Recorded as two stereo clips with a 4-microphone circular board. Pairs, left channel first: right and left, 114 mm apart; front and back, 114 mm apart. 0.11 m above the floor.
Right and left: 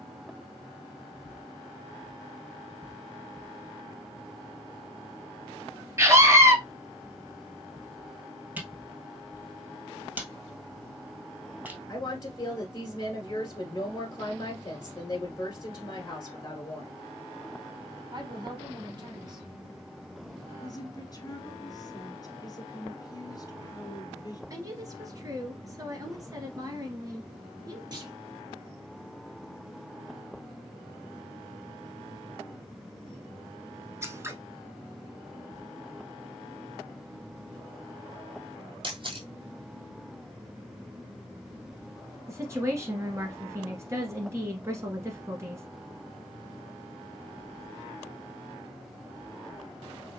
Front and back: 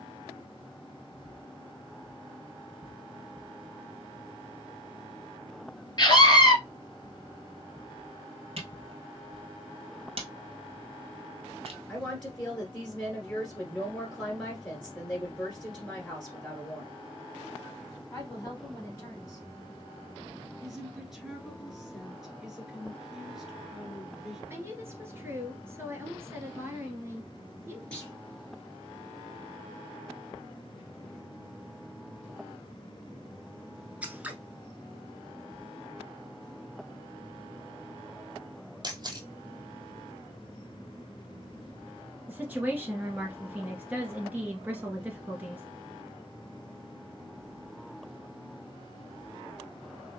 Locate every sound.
6.0 s a scream: 35° left, 1.5 m
8.6 s a camera shutter: 165° left, 1.6 m
11.9 s a woman speaking: 75° right, 1.5 m
18.1 s a woman speaking: 55° left, 2.5 m
20.6 s a woman speaking: 95° right, 1.3 m
24.5 s a woman speaking: 125° left, 1.5 m
27.9 s a clunk: 75° left, 2 m
34.0 s scissors: 120° left, 0.8 m
38.8 s a camera shutter: 130° left, 0.8 m
42.3 s a woman speaking: 120° left, 1.5 m